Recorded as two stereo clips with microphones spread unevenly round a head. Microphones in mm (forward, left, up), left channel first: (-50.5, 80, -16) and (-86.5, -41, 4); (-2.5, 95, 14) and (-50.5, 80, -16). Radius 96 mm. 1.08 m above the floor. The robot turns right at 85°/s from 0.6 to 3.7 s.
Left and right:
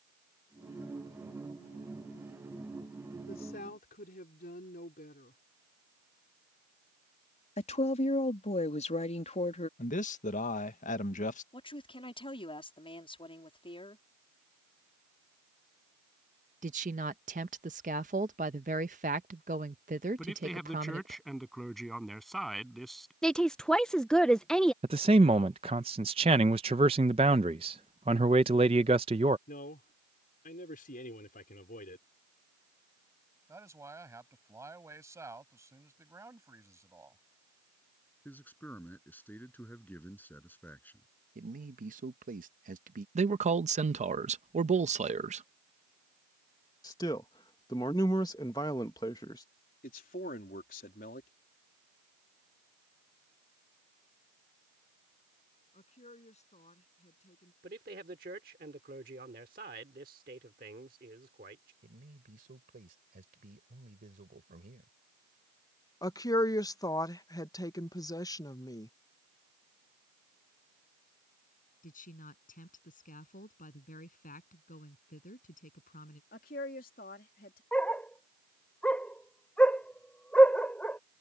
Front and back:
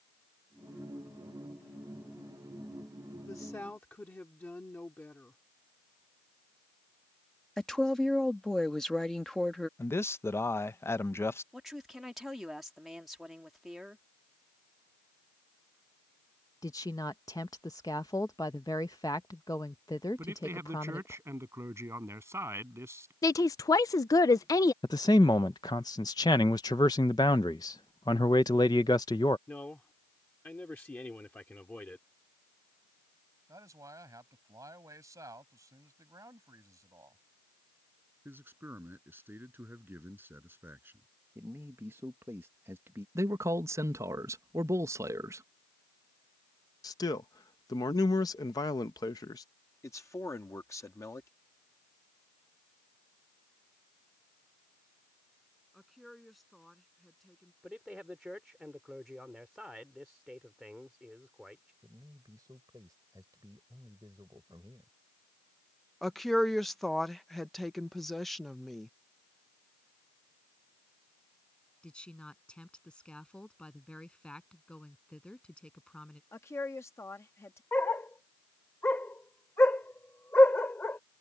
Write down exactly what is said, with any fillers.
The South could have done no better. A twelve-year-old boy was riding toward her. And this that I, Adam Jeffs... What truth can I tell you? Asked the man, sweating with fear. Did she not tempt the scaffold by the very fact of going thither but to take a prominent... But if they have the church and the clergy on their side, this... They taste twice as good as any... At the same moment, Constance Channing was traversing the boundaries, on her way to Lady Augusta York. No, I never see anyone if I can avoid it. That is why I have to fly away south as soon as the ground freezes at all. His experiment is stated to have given satisfaction. It may be so placed as to be... They were called centaurs, or bull slayers. Still, the more numerous and violent pleasures... It's foreign work, said Melek. A curious thought had taken... But if they have the church and the clergy on their side, this state of things is quite... It may be so placed as to be only visible from here. A curious thought had taken possession of me. Did she not tempt the scaffold by the very fact of going thither to take a prominent... A curious thought had...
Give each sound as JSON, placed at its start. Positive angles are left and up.
{"t": 3.2, "sound": "a woman speaking", "azimuth_deg": 25}
{"t": 7.6, "sound": "a woman speaking", "azimuth_deg": 105}
{"t": 9.8, "sound": "a man speaking", "azimuth_deg": 70}
{"t": 11.5, "sound": "a woman speaking", "azimuth_deg": 115}
{"t": 16.6, "sound": "a woman speaking", "azimuth_deg": -50}
{"t": 20.2, "sound": "a man speaking", "azimuth_deg": 165}
{"t": 23.2, "sound": "a woman speaking", "azimuth_deg": 5}
{"t": 24.8, "sound": "a man speaking", "azimuth_deg": -45}
{"t": 29.5, "sound": "a man speaking", "azimuth_deg": 70}
{"t": 33.5, "sound": "a man speaking", "azimuth_deg": -175}
{"t": 38.2, "sound": "a man speaking", "azimuth_deg": 150}
{"t": 41.4, "sound": "a man speaking", "azimuth_deg": -115}
{"t": 43.1, "sound": "a man speaking", "azimuth_deg": -140}
{"t": 46.8, "sound": "a man speaking", "azimuth_deg": 5}
{"t": 49.8, "sound": "a man speaking", "azimuth_deg": 50}
{"t": 55.7, "sound": "a woman speaking", "azimuth_deg": 105}
{"t": 57.6, "sound": "a man speaking", "azimuth_deg": -75}
{"t": 61.8, "sound": "a man speaking", "azimuth_deg": -105}
{"t": 66.0, "sound": "a woman speaking", "azimuth_deg": 125}
{"t": 71.8, "sound": "a woman speaking", "azimuth_deg": 85}
{"t": 76.3, "sound": "a woman speaking", "azimuth_deg": 55}
{"t": 77.7, "sound": "a dog barking", "azimuth_deg": -15}